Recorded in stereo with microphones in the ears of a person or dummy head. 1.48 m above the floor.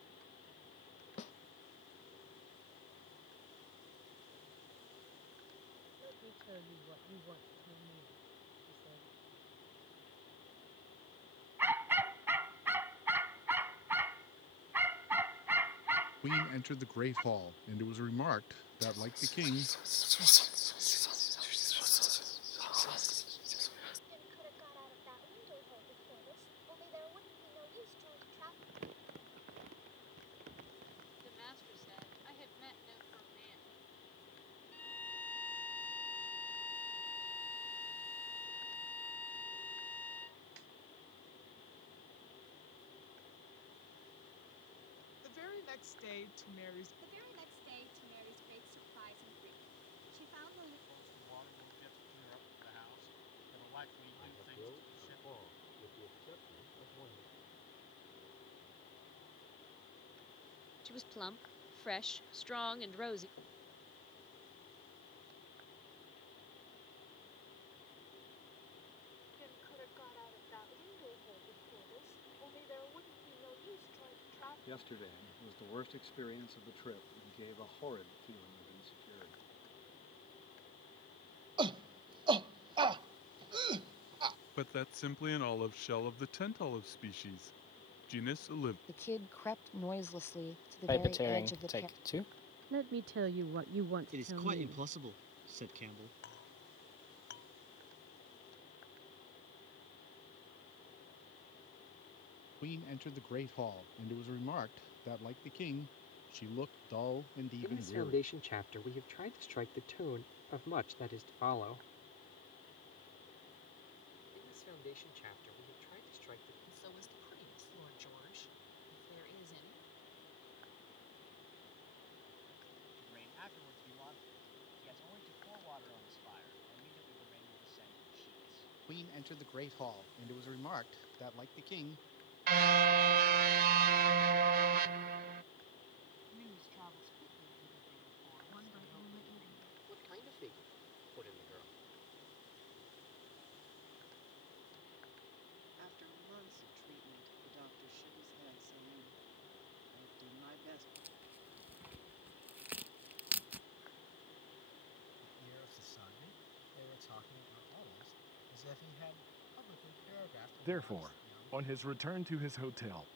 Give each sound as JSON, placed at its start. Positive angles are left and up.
{"t": 1.2, "sound": "a snare drum", "side_deg": 35}
{"t": 6.0, "sound": "a woman speaking", "side_deg": -25}
{"t": 11.6, "sound": "a dog barking", "side_deg": -15}
{"t": 16.2, "sound": "a man speaking", "side_deg": 55}
{"t": 18.8, "sound": "whispering", "side_deg": 55}
{"t": 24.1, "sound": "a woman speaking", "side_deg": -20}
{"t": 28.6, "sound": "crumpling", "side_deg": -40}
{"t": 31.2, "sound": "a woman speaking", "side_deg": 0}
{"t": 34.7, "sound": "a violin", "side_deg": 5}
{"t": 40.6, "sound": "a snare drum", "side_deg": -80}
{"t": 45.2, "sound": "a woman speaking", "side_deg": 70}
{"t": 47.0, "sound": "a woman speaking", "side_deg": -75}
{"t": 50.9, "sound": "a man speaking", "side_deg": 80}
{"t": 54.2, "sound": "a man speaking", "side_deg": 25}
{"t": 60.9, "sound": "a woman speaking", "side_deg": 5}
{"t": 63.4, "sound": "knocking", "side_deg": 80}
{"t": 69.4, "sound": "a woman speaking", "side_deg": 15}
{"t": 74.7, "sound": "a man speaking", "side_deg": 25}
{"t": 81.6, "sound": "a shout", "side_deg": -25}
{"t": 84.6, "sound": "a man speaking", "side_deg": 40}
{"t": 88.9, "sound": "a woman speaking", "side_deg": 15}
{"t": 90.9, "sound": "tearing paper", "side_deg": 20}
{"t": 92.7, "sound": "a woman speaking", "side_deg": -60}
{"t": 94.1, "sound": "a man speaking", "side_deg": -45}
{"t": 96.2, "sound": "a clink", "side_deg": 60}
{"t": 102.6, "sound": "a man speaking", "side_deg": 45}
{"t": 107.6, "sound": "a man speaking", "side_deg": 40}
{"t": 114.3, "sound": "a man speaking", "side_deg": 40}
{"t": 116.7, "sound": "a woman speaking", "side_deg": 70}
{"t": 123.0, "sound": "a man speaking", "side_deg": -5}
{"t": 128.9, "sound": "a man speaking", "side_deg": 25}
{"t": 132.5, "sound": "a car horn", "side_deg": -55}
{"t": 136.3, "sound": "a woman speaking", "side_deg": -10}
{"t": 138.5, "sound": "a woman speaking", "side_deg": 80}
{"t": 139.9, "sound": "a man speaking", "side_deg": 0}
{"t": 145.8, "sound": "a woman speaking", "side_deg": -65}
{"t": 150.9, "sound": "tearing paper", "side_deg": -10}
{"t": 155.2, "sound": "a man speaking", "side_deg": 80}
{"t": 160.7, "sound": "a man speaking", "side_deg": -15}